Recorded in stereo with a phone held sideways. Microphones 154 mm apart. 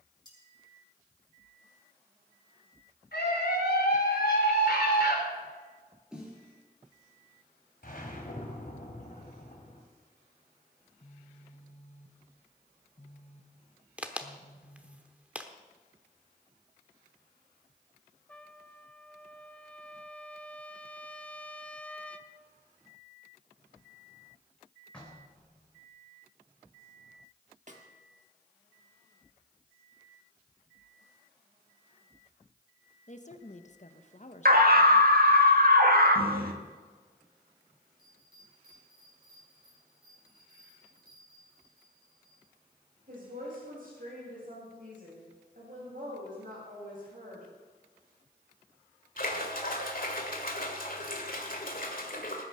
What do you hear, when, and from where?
0.2 s cutlery clinking: 25° left (ahead or behind), 6.5 m
3.1 s a scream: 80° left, 3.5 m
6.1 s a snare drum: 5° right (ahead or behind), 3.5 m
7.8 s a whoosh: 65° left (ahead or behind), 2.5 m
10.8 s a phone buzzing: 45° left (ahead or behind), 1.9 m
14.0 s a crack: 10° right (ahead or behind), 1.0 m
18.3 s a trumpet: 10° left (ahead or behind), 0.7 m
24.9 s knocking: 5° left (ahead or behind), 4.5 m
27.7 s a snare drum: 50° right (ahead or behind), 1.5 m
33.1 s a woman speaking: 45° left (ahead or behind), 1.1 m
34.5 s a scream: 65° right (ahead or behind), 1.8 m
38.0 s a bell: 70° right (ahead or behind), 8.5 m
43.1 s a woman speaking: 65° right (ahead or behind), 6.5 m
49.2 s a splash: 60° left (ahead or behind), 1.8 m